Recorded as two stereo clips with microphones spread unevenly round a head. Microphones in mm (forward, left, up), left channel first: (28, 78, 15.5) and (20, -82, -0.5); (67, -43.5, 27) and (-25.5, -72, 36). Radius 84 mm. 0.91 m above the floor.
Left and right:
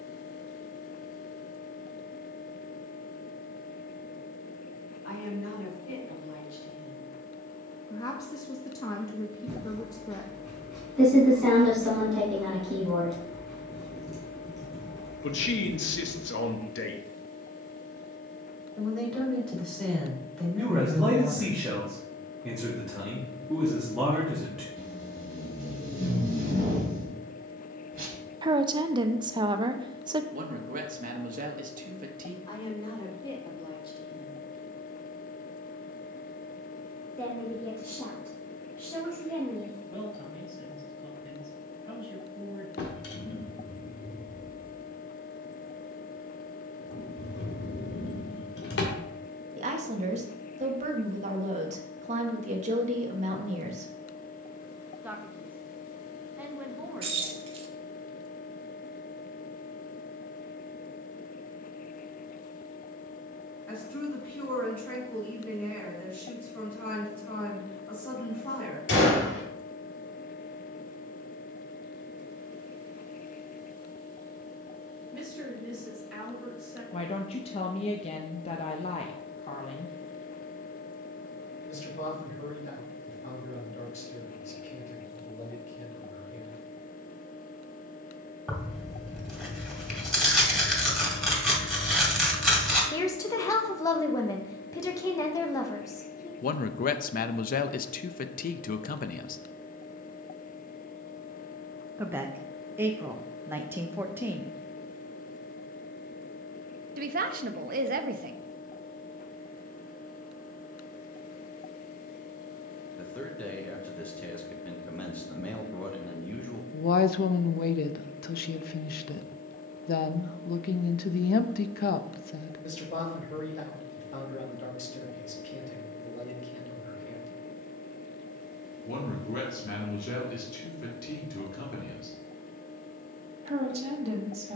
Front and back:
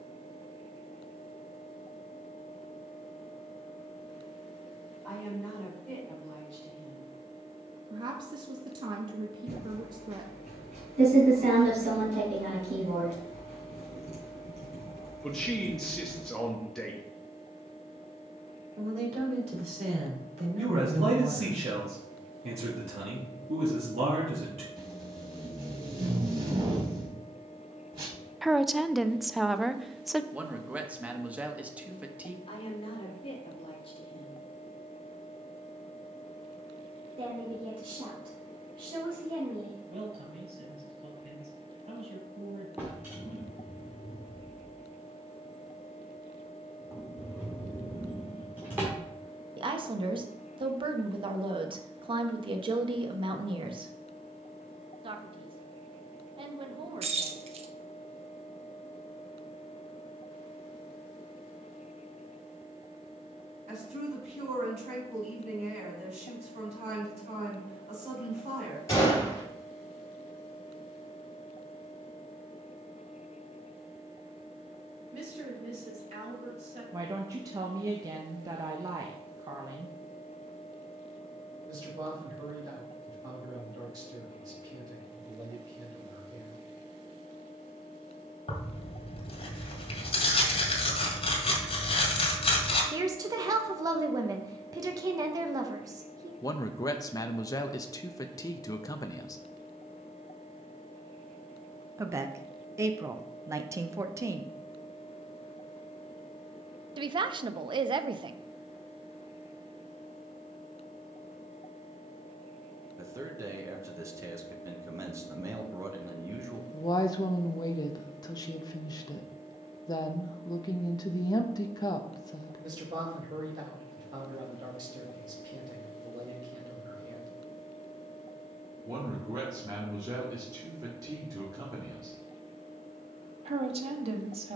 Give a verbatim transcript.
I am not a bit obliged to him. Perhaps this was the time to repeat Herbert's threat. This is the sound of someone typing on a keyboard. But she insists on dating. And when they dug into the sand, they never You are as light as seashells, answered the tunny, who was as large as a... T Her attendants, however, said... One regrets Mademoiselle is too fatigued. I am not a bit obliged to him. Then they began to shout. Show us again, Lee. Well, Tommy, said Missus Hawkins, how's your poor... The Icelanders, though burdened with our loads, climbed with the agility of mountaineers. Socrates. And when Homer said... As through the pure and tranquil evening air there shoots from time to time a sudden fire. Mister and Missus Albert said... Why don't you tell me again that I lie, Carling? Mister Boffin hurried out and found her on the dark staircase, panting with a lighted candle in her hand. Here's to the health of lovely women, Peterkin and their lovers. One regrets Mademoiselle is too fatigued to accompany us. Quebec, April nineteen fourteen. To be fashionable is everything. The third day after this task had been commenced, the mail brought an unusual... The wise woman waited till she had finished it. Then, looking into the empty cup, said... Mister Boffin hurried out and found her on the dark staircase, panting with a lighted candle in her hand. One regrets Mademoiselle is too fatigued to accompany us. Her attendants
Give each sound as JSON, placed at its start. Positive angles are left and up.
{"t": 5.0, "sound": "a woman speaking", "azimuth_deg": 105, "distance_m": 2.5}
{"t": 7.9, "sound": "a woman speaking", "azimuth_deg": 155, "distance_m": 0.5}
{"t": 9.5, "sound": "typing on a keyboard", "azimuth_deg": 175, "distance_m": 3.0}
{"t": 15.2, "sound": "a man speaking", "azimuth_deg": 100, "distance_m": 1.0}
{"t": 18.8, "sound": "a woman speaking", "azimuth_deg": 175, "distance_m": 3.0}
{"t": 20.6, "sound": "a man speaking", "azimuth_deg": 180, "distance_m": 1.4}
{"t": 24.8, "sound": "tape being pulled", "azimuth_deg": -135, "distance_m": 3.0}
{"t": 28.4, "sound": "a woman speaking", "azimuth_deg": -65, "distance_m": 0.5}
{"t": 30.3, "sound": "a man speaking", "azimuth_deg": -85, "distance_m": 1.2}
{"t": 32.5, "sound": "a woman speaking", "azimuth_deg": 20, "distance_m": 2.5}
{"t": 37.2, "sound": "a woman speaking", "azimuth_deg": 165, "distance_m": 1.4}
{"t": 39.9, "sound": "a man speaking", "azimuth_deg": 150, "distance_m": 3.5}
{"t": 42.8, "sound": "a drawer", "azimuth_deg": 120, "distance_m": 1.5}
{"t": 49.6, "sound": "a woman speaking", "azimuth_deg": -135, "distance_m": 1.1}
{"t": 55.0, "sound": "a man speaking", "azimuth_deg": -165, "distance_m": 1.0}
{"t": 57.0, "sound": "keys jangling", "azimuth_deg": -150, "distance_m": 0.9}
{"t": 63.7, "sound": "a woman speaking", "azimuth_deg": 165, "distance_m": 4.5}
{"t": 68.9, "sound": "a gunshot", "azimuth_deg": 90, "distance_m": 4.0}
{"t": 75.1, "sound": "a woman speaking", "azimuth_deg": 180, "distance_m": 3.0}
{"t": 76.9, "sound": "a woman speaking", "azimuth_deg": 140, "distance_m": 0.5}
{"t": 81.7, "sound": "a man speaking", "azimuth_deg": 140, "distance_m": 2.0}
{"t": 88.5, "sound": "tearing paper", "azimuth_deg": 0, "distance_m": 2.0}
{"t": 92.9, "sound": "a woman speaking", "azimuth_deg": 155, "distance_m": 0.8}
{"t": 96.4, "sound": "a man speaking", "azimuth_deg": 60, "distance_m": 0.6}
{"t": 102.0, "sound": "a woman speaking", "azimuth_deg": -135, "distance_m": 0.5}
{"t": 107.0, "sound": "a woman speaking", "azimuth_deg": -125, "distance_m": 0.6}
{"t": 113.0, "sound": "a man speaking", "azimuth_deg": 170, "distance_m": 1.0}
{"t": 116.7, "sound": "a woman speaking", "azimuth_deg": 60, "distance_m": 0.5}
{"t": 122.6, "sound": "a man speaking", "azimuth_deg": 140, "distance_m": 1.3}
{"t": 128.8, "sound": "a man speaking", "azimuth_deg": 130, "distance_m": 1.5}
{"t": 133.4, "sound": "a woman speaking", "azimuth_deg": -145, "distance_m": 1.2}